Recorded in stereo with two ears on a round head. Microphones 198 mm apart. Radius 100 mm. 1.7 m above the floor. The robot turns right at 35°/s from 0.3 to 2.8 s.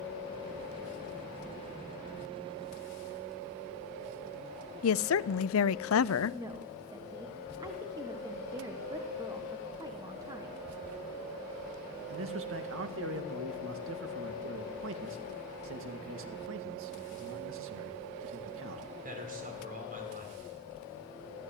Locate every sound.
4.8 s a woman speaking: 65° left (ahead or behind), 0.5 m
6.3 s a woman speaking: 20° right (ahead or behind), 1.4 m
12.1 s a man speaking: 65° right (ahead or behind), 2 m
19.0 s a man speaking: 40° right (ahead or behind), 5.5 m